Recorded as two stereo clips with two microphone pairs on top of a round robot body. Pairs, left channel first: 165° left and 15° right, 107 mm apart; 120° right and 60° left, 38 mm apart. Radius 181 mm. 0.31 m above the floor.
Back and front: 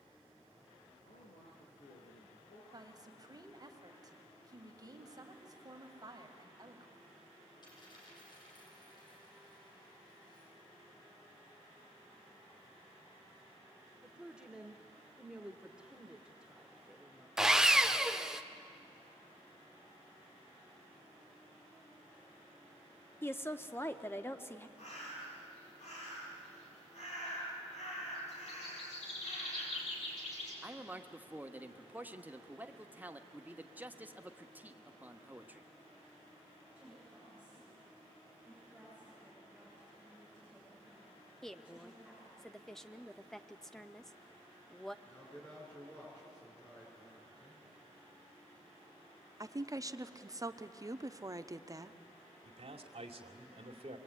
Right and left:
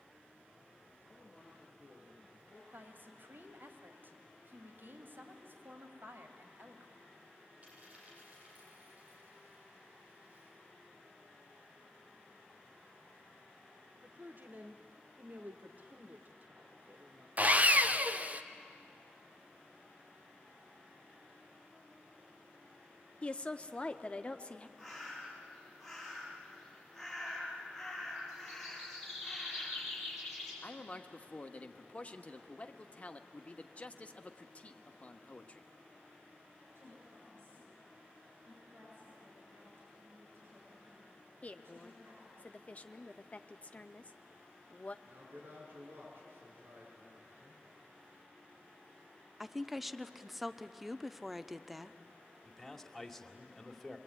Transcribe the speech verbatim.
By a supreme effort, he regained some of his former fire and eloquence. The clergyman who merely pretended to tell what were not. He is so slight that I don't see him. I remarked before that in proportion to the poetical talent would be the justice of a critique upon poetry. Here, boy, said the fisherman with affected sternness. What? I think I should have consulted you before I did that. He passed Iceland and the fair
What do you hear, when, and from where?
1.0 s a man speaking: straight behind, 7.5 m
2.7 s a woman speaking: 35° left, 2.5 m
7.6 s a dropped coin: 110° left, 7 m
14.0 s a woman speaking: 65° left, 1.7 m
17.4 s sawing: 70° left, 1.3 m
23.2 s a woman speaking: 160° right, 1.3 m
24.8 s a bird: 155° left, 7 m
30.6 s a man speaking: 80° right, 1.4 m
36.8 s a woman speaking: 70° left, 9 m
41.4 s a woman speaking: 115° right, 0.9 m
45.0 s a man speaking: 90° left, 6.5 m
49.4 s a woman speaking: 10° right, 1.1 m
52.5 s a man speaking: 30° right, 2.5 m